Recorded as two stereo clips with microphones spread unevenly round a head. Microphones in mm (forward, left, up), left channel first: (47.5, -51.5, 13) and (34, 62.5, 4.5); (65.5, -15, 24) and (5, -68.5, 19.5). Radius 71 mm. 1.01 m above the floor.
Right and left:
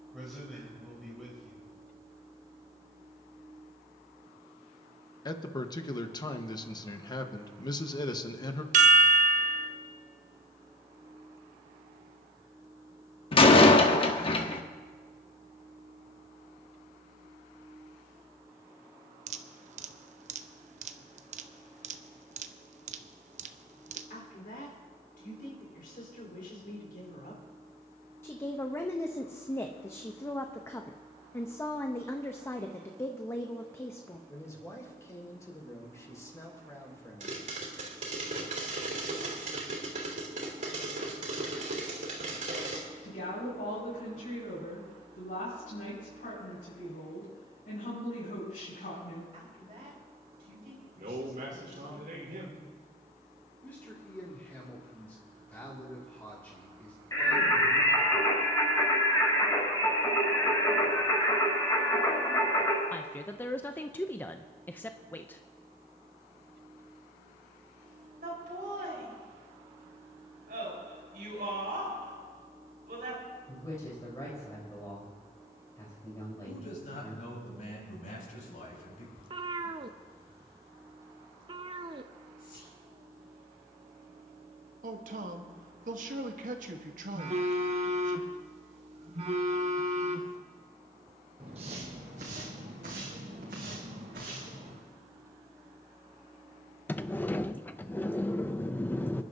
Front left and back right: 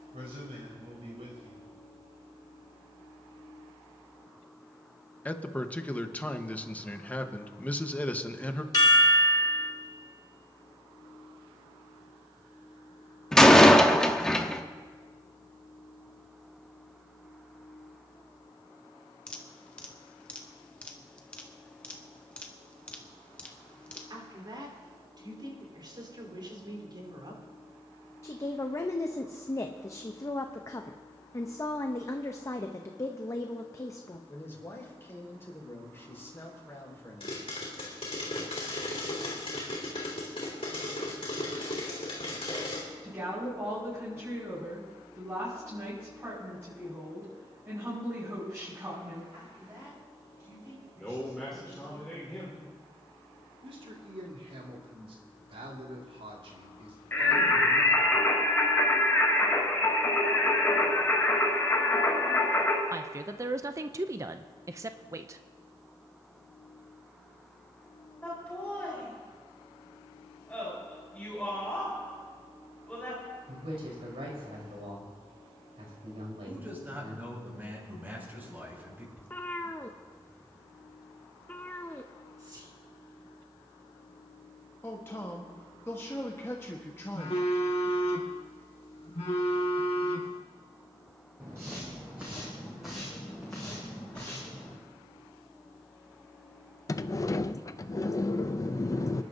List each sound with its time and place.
0.1 s a man speaking: 170° right, 4.5 m
5.2 s a man speaking: 30° right, 1.2 m
8.7 s a chime: 100° left, 1.1 m
13.3 s a door slam: 40° right, 1.1 m
19.3 s dripping: 125° left, 0.6 m
24.1 s a woman speaking: 110° right, 4 m
28.2 s a woman speaking: 10° right, 0.8 m
34.3 s a man speaking: 20° right, 5 m
37.2 s a pop: 85° left, 3 m
43.0 s a woman speaking: 80° right, 6 m
49.3 s a woman speaking: 155° left, 4.5 m
51.0 s a man speaking: 130° left, 4 m
53.6 s a man speaking: 160° right, 2 m
57.1 s singing: 20° right, 5.5 m
62.9 s a woman speaking: 155° right, 0.5 m
68.2 s laughter: 120° left, 5 m
73.5 s a man speaking: 150° right, 4 m
76.5 s a man speaking: 70° right, 6.5 m
79.2 s a cat meowing: 95° left, 0.6 m
82.4 s whispering: 100° right, 2 m
84.8 s a man speaking: 115° left, 1.2 m
87.1 s a phone buzzing: 70° left, 1.6 m
91.4 s footsteps: 150° left, 2.5 m; by 94.7 s 120° left, 5 m
96.9 s a sliding door: 5° right, 0.5 m